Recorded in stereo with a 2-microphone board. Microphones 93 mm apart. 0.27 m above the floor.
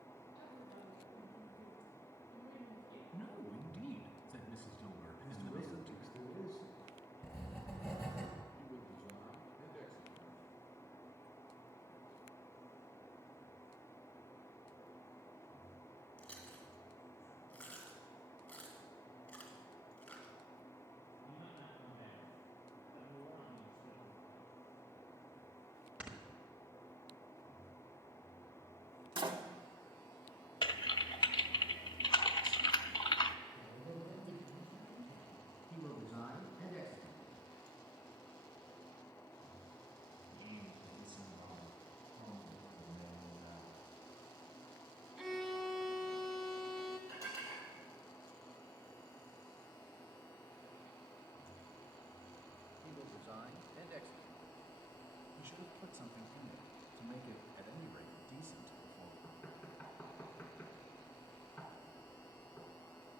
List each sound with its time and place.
0.3 s a woman speaking: 50° right (ahead or behind), 7 m
3.1 s a man speaking: 10° left (ahead or behind), 2 m
5.2 s a man speaking: 10° left (ahead or behind), 1.5 m
7.2 s writing: 5° right (ahead or behind), 3.5 m
8.6 s a man speaking: 5° left (ahead or behind), 4.5 m
16.2 s chewing: 10° left (ahead or behind), 2.5 m
21.2 s a man speaking: 45° right (ahead or behind), 3 m
26.0 s snoring: 15° right (ahead or behind), 1.3 m
29.1 s a door slam: 60° right (ahead or behind), 1.2 m
30.6 s typing on a keyboard: 55° left (ahead or behind), 0.6 m
33.5 s a man speaking: 75° right (ahead or behind), 5.5 m
35.7 s a man speaking: 5° left (ahead or behind), 3 m
40.3 s a man speaking: 65° right (ahead or behind), 3.5 m
45.2 s a violin: 5° right (ahead or behind), 1.5 m
47.1 s dishes clattering: 35° right (ahead or behind), 5 m
52.8 s a man speaking: 20° right (ahead or behind), 0.9 m
55.4 s a man speaking: 30° right (ahead or behind), 1.1 m
59.2 s knocking: 15° left (ahead or behind), 2 m